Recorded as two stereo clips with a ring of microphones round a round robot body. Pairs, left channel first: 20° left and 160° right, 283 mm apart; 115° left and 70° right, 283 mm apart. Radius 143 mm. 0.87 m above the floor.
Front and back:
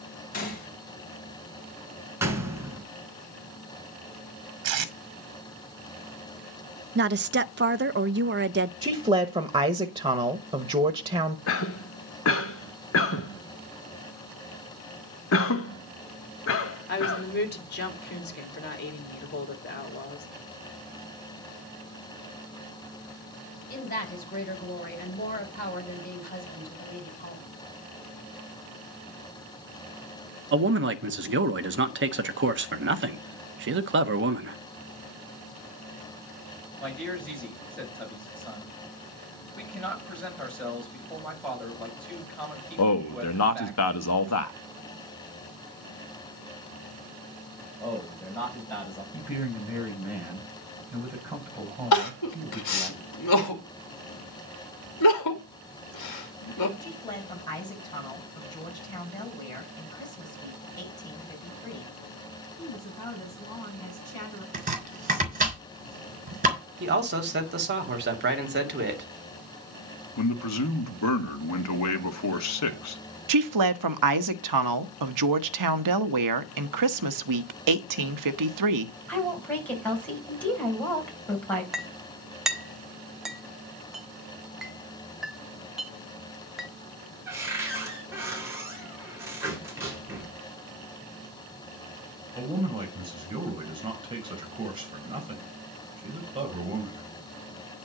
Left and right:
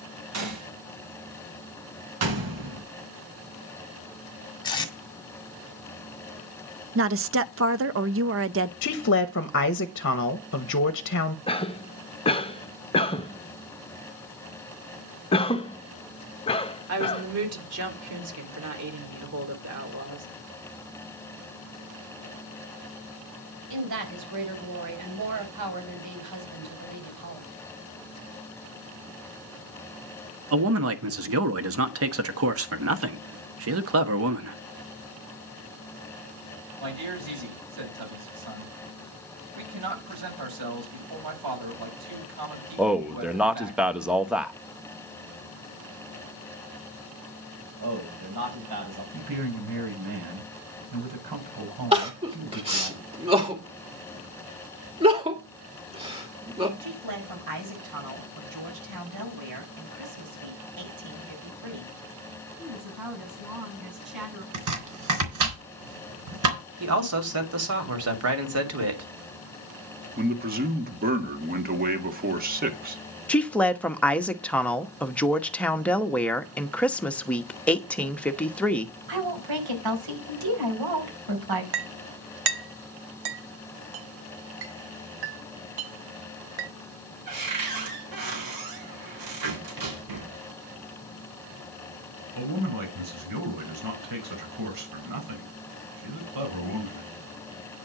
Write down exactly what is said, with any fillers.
Not a step farther, or you are a dead... She fled from Isaac Tunnel of Georgetown... I was in the mood to jump Coonskin for not aiding me to hold up the outlaws. In that is greater glory and more of power than being husband to the Lady Holland. A woman like Missus Gilroy does not take such a course for nothing. She's a clever woman. My dear Zizi, said Tubbs' son, we cannot present ourselves before my father like two common people. Oh, they're not as bad as all that. Oh, they're not as bad as all that. Being a married man, and with a comfortable home, he will be glad. No. No. No. She fled from Isaac Tunnel of Georgetown, Delaware, in Christmas week, eighteen fifty-three. He was about as long as Chatter. He also set the sawhorse upright and said to it, when the presumed Bernard went away before six. She fled from Isaac Tunnel of Georgetown, Delaware, in Christmas week, eighteen fifty-three. I won't break it, Elsie. Indeed I won't, replied... A woman like Missus Gilroy does not take such a course for nothing. She's a clever woman.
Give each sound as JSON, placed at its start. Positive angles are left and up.
{"t": 0.3, "sound": "a gunshot", "azimuth_deg": -35, "distance_m": 2.5}
{"t": 2.2, "sound": "a gunshot", "azimuth_deg": -75, "distance_m": 2.5}
{"t": 4.6, "sound": "tape being pulled", "azimuth_deg": -170, "distance_m": 1.8}
{"t": 7.0, "sound": "a woman speaking", "azimuth_deg": -110, "distance_m": 0.5}
{"t": 8.8, "sound": "a woman speaking", "azimuth_deg": 135, "distance_m": 0.9}
{"t": 11.5, "sound": "a cough", "azimuth_deg": 45, "distance_m": 0.9}
{"t": 16.9, "sound": "a woman speaking", "azimuth_deg": -30, "distance_m": 3.5}
{"t": 23.7, "sound": "a woman speaking", "azimuth_deg": -40, "distance_m": 4.5}
{"t": 30.5, "sound": "a man speaking", "azimuth_deg": -110, "distance_m": 1.2}
{"t": 36.8, "sound": "a man speaking", "azimuth_deg": -65, "distance_m": 7.0}
{"t": 42.8, "sound": "a man speaking", "azimuth_deg": 20, "distance_m": 1.0}
{"t": 47.8, "sound": "a man speaking", "azimuth_deg": -60, "distance_m": 4.5}
{"t": 49.1, "sound": "a man speaking", "azimuth_deg": -75, "distance_m": 6.0}
{"t": 51.9, "sound": "crying", "azimuth_deg": 0, "distance_m": 2.5}
{"t": 56.8, "sound": "a woman speaking", "azimuth_deg": -55, "distance_m": 8.0}
{"t": 62.6, "sound": "a woman speaking", "azimuth_deg": -55, "distance_m": 8.0}
{"t": 64.5, "sound": "chopping", "azimuth_deg": -95, "distance_m": 3.5}
{"t": 66.8, "sound": "a man speaking", "azimuth_deg": -105, "distance_m": 2.5}
{"t": 70.2, "sound": "a man speaking", "azimuth_deg": -10, "distance_m": 1.8}
{"t": 73.3, "sound": "a woman speaking", "azimuth_deg": -160, "distance_m": 1.0}
{"t": 79.1, "sound": "a woman speaking", "azimuth_deg": -60, "distance_m": 5.0}
{"t": 81.7, "sound": "a clink", "azimuth_deg": -70, "distance_m": 1.1}
{"t": 87.3, "sound": "a cupboard door", "azimuth_deg": -75, "distance_m": 4.0}
{"t": 92.3, "sound": "a man speaking", "azimuth_deg": -85, "distance_m": 5.0}